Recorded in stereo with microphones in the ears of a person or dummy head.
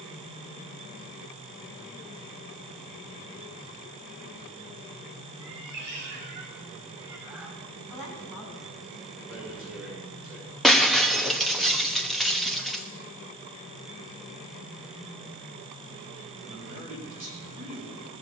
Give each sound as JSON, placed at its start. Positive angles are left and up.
{"t": 5.4, "sound": "a cat meowing", "side_deg": -70, "distance_m": 2.5}
{"t": 7.9, "sound": "a woman speaking", "side_deg": 0, "distance_m": 8.0}
{"t": 9.3, "sound": "tearing paper", "side_deg": 5, "distance_m": 9.5}
{"t": 10.6, "sound": "breaking glass", "side_deg": 5, "distance_m": 0.8}
{"t": 16.4, "sound": "a man speaking", "side_deg": -35, "distance_m": 5.0}